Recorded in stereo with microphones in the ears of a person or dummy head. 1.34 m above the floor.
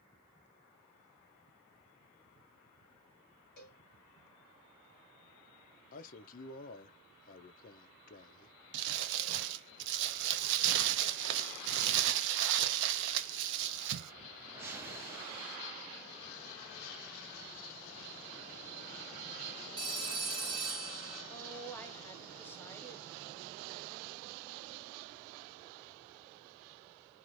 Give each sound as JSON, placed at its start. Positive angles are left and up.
{"t": 3.6, "sound": "a cowbell", "side_deg": 45, "distance_m": 1.3}
{"t": 5.9, "sound": "a man speaking", "side_deg": 45, "distance_m": 0.5}
{"t": 8.7, "sound": "crumpling", "side_deg": -65, "distance_m": 0.5}
{"t": 14.4, "sound": "a whoosh", "side_deg": -15, "distance_m": 0.8}
{"t": 19.8, "sound": "a phone ringing", "side_deg": -20, "distance_m": 0.5}
{"t": 21.3, "sound": "a woman speaking", "side_deg": 10, "distance_m": 0.9}